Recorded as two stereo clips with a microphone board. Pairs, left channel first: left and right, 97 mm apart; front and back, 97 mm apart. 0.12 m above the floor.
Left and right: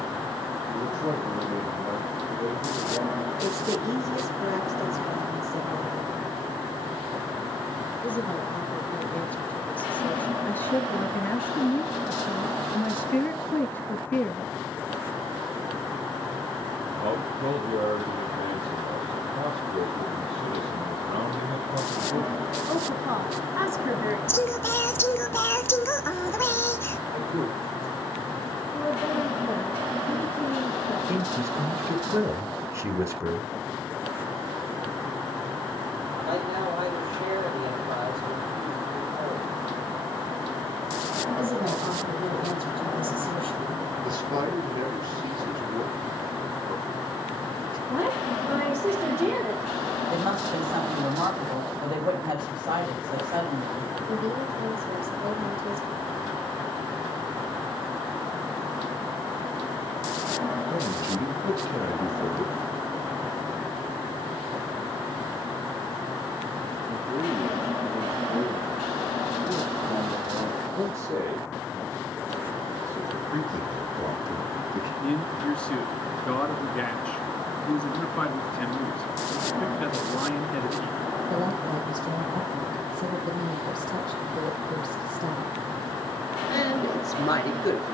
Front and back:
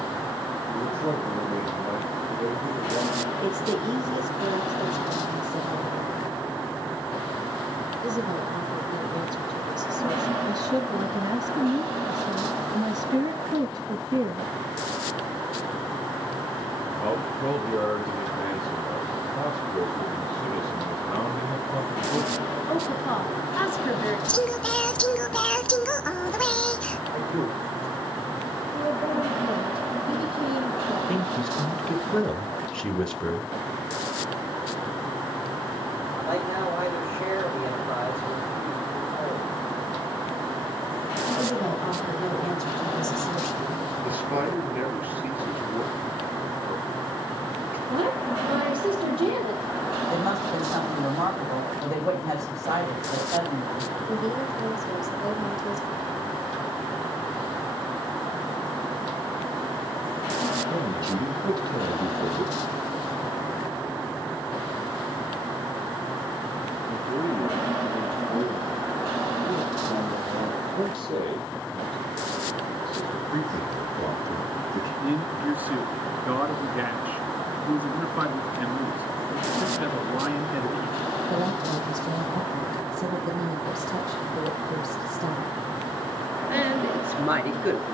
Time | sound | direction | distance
0.7 | a man speaking | 115° right | 5 m
3.4 | a woman speaking | 145° right | 3 m
8.0 | a woman speaking | 160° left | 1.8 m
10.5 | a woman speaking | 155° left | 1.8 m
16.9 | a man speaking | 90° right | 9 m
22.7 | a woman speaking | 55° right | 1.7 m
24.3 | singing | 65° left | 0.5 m
27.1 | a man speaking | 105° right | 8 m
28.7 | a woman speaking | 160° left | 5 m
31.1 | a man speaking | 75° right | 1.7 m
36.1 | a man speaking | 110° right | 8.5 m
41.4 | a woman speaking | 80° right | 3.5 m
44.0 | a man speaking | 110° right | 3 m
47.9 | a woman speaking | 155° right | 4.5 m
50.1 | a woman speaking | 125° right | 6.5 m
54.1 | a woman speaking | 95° right | 5 m
60.7 | a man speaking | 140° right | 4 m
66.9 | a man speaking | 140° right | 4 m
70.7 | a man speaking | 150° right | 3.5 m
73.3 | a man speaking | 130° right | 5 m
75.0 | a man speaking | 150° left | 1.1 m
81.3 | a woman speaking | 130° right | 5 m
86.5 | a woman speaking | 120° left | 1.8 m